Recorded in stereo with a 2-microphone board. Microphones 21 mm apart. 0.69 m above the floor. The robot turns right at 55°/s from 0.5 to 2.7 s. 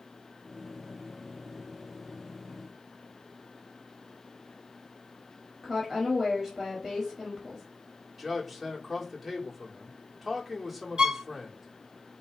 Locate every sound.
5.6 s a woman speaking: 10° right (ahead or behind), 1.2 m
8.2 s a man speaking: 10° right (ahead or behind), 1.5 m
11.0 s a violin: 50° right (ahead or behind), 0.9 m